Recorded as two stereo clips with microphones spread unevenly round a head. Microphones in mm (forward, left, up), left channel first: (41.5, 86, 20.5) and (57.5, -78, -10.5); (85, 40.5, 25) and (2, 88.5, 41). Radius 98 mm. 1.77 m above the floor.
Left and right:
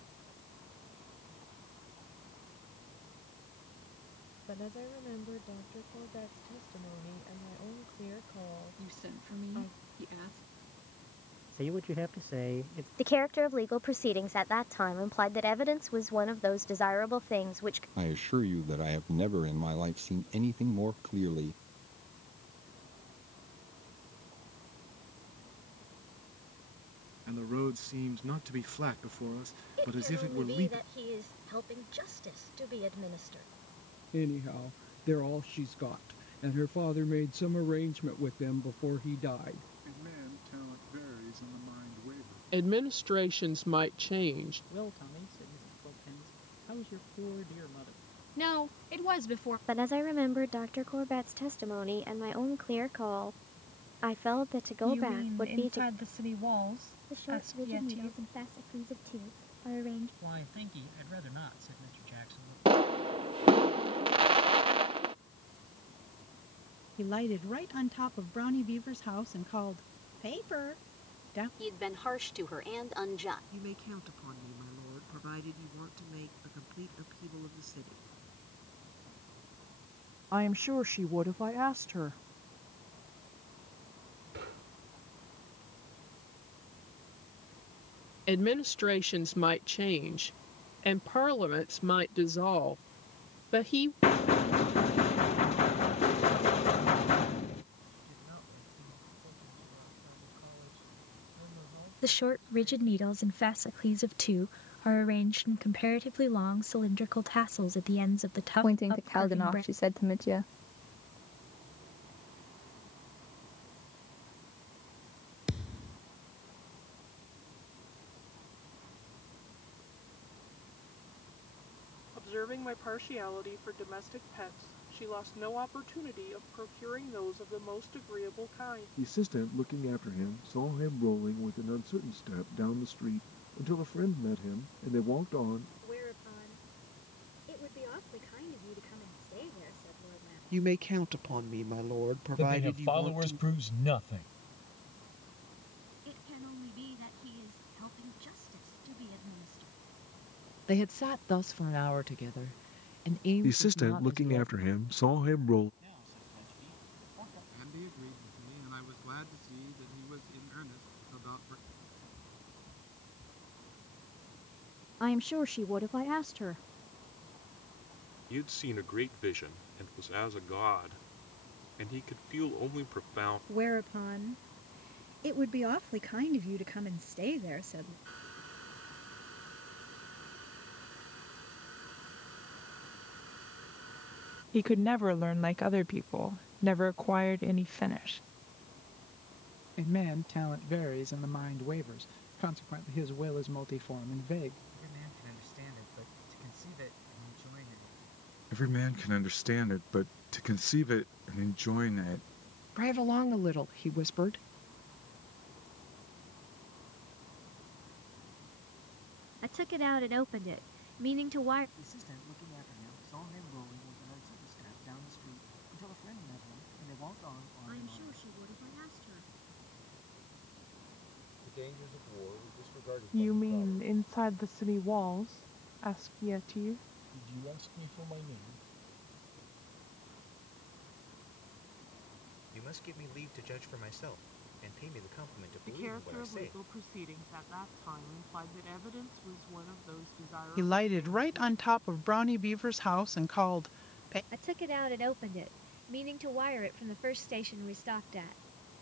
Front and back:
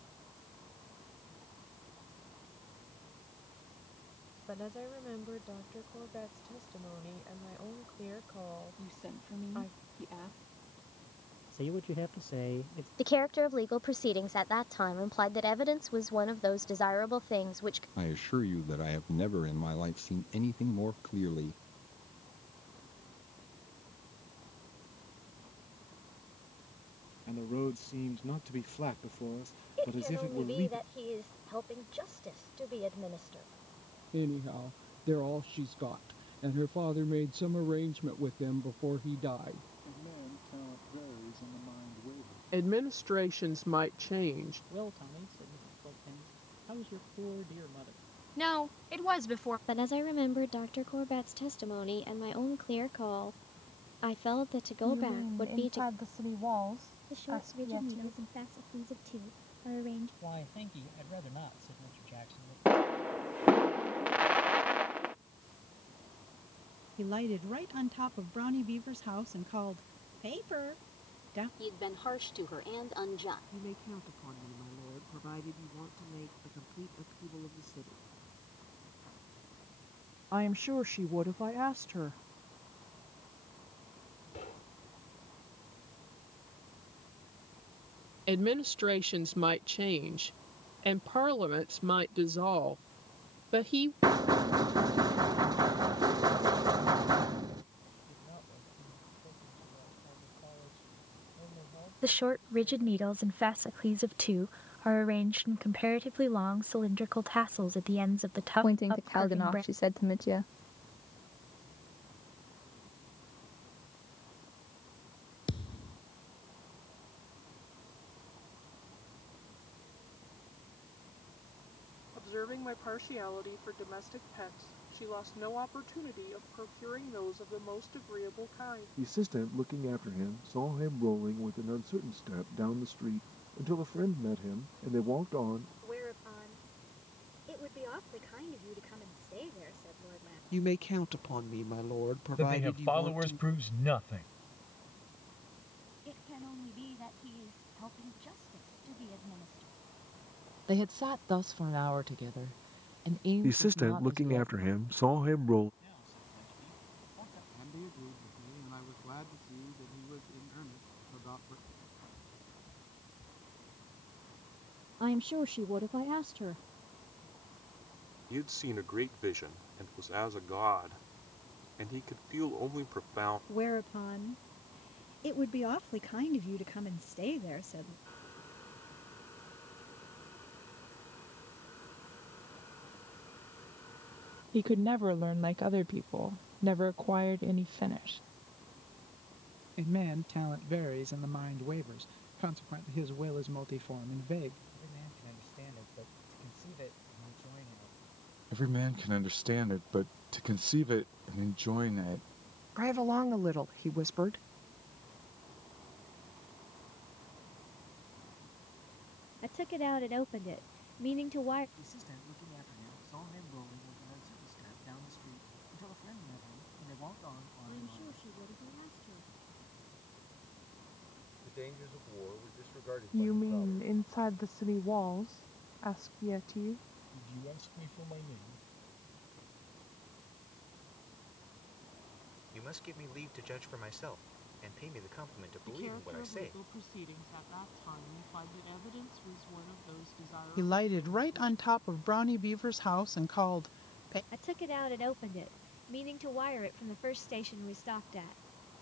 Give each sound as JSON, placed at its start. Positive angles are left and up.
{"t": 4.5, "sound": "a woman speaking", "azimuth_deg": 65}
{"t": 8.8, "sound": "a woman speaking", "azimuth_deg": -120}
{"t": 11.5, "sound": "a man speaking", "azimuth_deg": 0}
{"t": 13.0, "sound": "a woman speaking", "azimuth_deg": 20}
{"t": 18.0, "sound": "a man speaking", "azimuth_deg": -30}
{"t": 27.3, "sound": "a man speaking", "azimuth_deg": -85}
{"t": 29.8, "sound": "a woman speaking", "azimuth_deg": -125}
{"t": 34.1, "sound": "a woman speaking", "azimuth_deg": 130}
{"t": 39.9, "sound": "a man speaking", "azimuth_deg": -95}
{"t": 42.5, "sound": "a woman speaking", "azimuth_deg": -155}
{"t": 44.7, "sound": "a man speaking", "azimuth_deg": 125}
{"t": 48.4, "sound": "a woman speaking", "azimuth_deg": 60}
{"t": 49.7, "sound": "a woman speaking", "azimuth_deg": -5}
{"t": 54.8, "sound": "a woman speaking", "azimuth_deg": -140}
{"t": 57.1, "sound": "a woman speaking", "azimuth_deg": -170}
{"t": 60.2, "sound": "a man speaking", "azimuth_deg": -80}
{"t": 62.6, "sound": "a pop", "azimuth_deg": -145}
{"t": 67.0, "sound": "a woman speaking", "azimuth_deg": 155}
{"t": 71.6, "sound": "a woman speaking", "azimuth_deg": 10}
{"t": 73.5, "sound": "a woman speaking", "azimuth_deg": -105}
{"t": 80.3, "sound": "a woman speaking", "azimuth_deg": -170}
{"t": 84.3, "sound": "knocking", "azimuth_deg": -65}
{"t": 88.3, "sound": "a woman speaking", "azimuth_deg": 145}
{"t": 94.0, "sound": "knocking", "azimuth_deg": 125}
{"t": 97.9, "sound": "a woman speaking", "azimuth_deg": -80}
{"t": 102.0, "sound": "a woman speaking", "azimuth_deg": 80}
{"t": 108.6, "sound": "a woman speaking", "azimuth_deg": 25}
{"t": 115.5, "sound": "a thud", "azimuth_deg": 5}
{"t": 122.2, "sound": "a woman speaking", "azimuth_deg": 25}
{"t": 129.0, "sound": "a man speaking", "azimuth_deg": 105}
{"t": 135.8, "sound": "a woman speaking", "azimuth_deg": 70}
{"t": 140.5, "sound": "a woman speaking", "azimuth_deg": -45}
{"t": 142.4, "sound": "a man speaking", "azimuth_deg": 45}
{"t": 146.1, "sound": "a woman speaking", "azimuth_deg": -120}
{"t": 150.7, "sound": "a woman speaking", "azimuth_deg": 125}
{"t": 153.4, "sound": "a man speaking", "azimuth_deg": 80}
{"t": 155.8, "sound": "a man speaking", "azimuth_deg": -35}
{"t": 157.5, "sound": "a man speaking", "azimuth_deg": -105}
{"t": 161.7, "sound": "footsteps", "azimuth_deg": -20}
{"t": 165.0, "sound": "a woman speaking", "azimuth_deg": 175}
{"t": 168.3, "sound": "a man speaking", "azimuth_deg": 100}
{"t": 173.5, "sound": "a woman speaking", "azimuth_deg": -50}
{"t": 178.1, "sound": "a hair dryer", "azimuth_deg": -110}
{"t": 184.5, "sound": "a woman speaking", "azimuth_deg": 175}
{"t": 189.8, "sound": "a man speaking", "azimuth_deg": 155}
{"t": 194.7, "sound": "a man speaking", "azimuth_deg": -80}
{"t": 198.5, "sound": "a man speaking", "azimuth_deg": 120}
{"t": 202.8, "sound": "a woman speaking", "azimuth_deg": 105}
{"t": 209.4, "sound": "a woman speaking", "azimuth_deg": -80}
{"t": 211.8, "sound": "a man speaking", "azimuth_deg": 25}
{"t": 217.7, "sound": "a woman speaking", "azimuth_deg": -85}
{"t": 221.4, "sound": "a man speaking", "azimuth_deg": 45}
{"t": 223.1, "sound": "a woman speaking", "azimuth_deg": 25}
{"t": 227.1, "sound": "a man speaking", "azimuth_deg": -25}
{"t": 232.5, "sound": "a man speaking", "azimuth_deg": 70}
{"t": 235.7, "sound": "a woman speaking", "azimuth_deg": -5}
{"t": 240.6, "sound": "a woman speaking", "azimuth_deg": 15}
{"t": 244.3, "sound": "a woman speaking", "azimuth_deg": -45}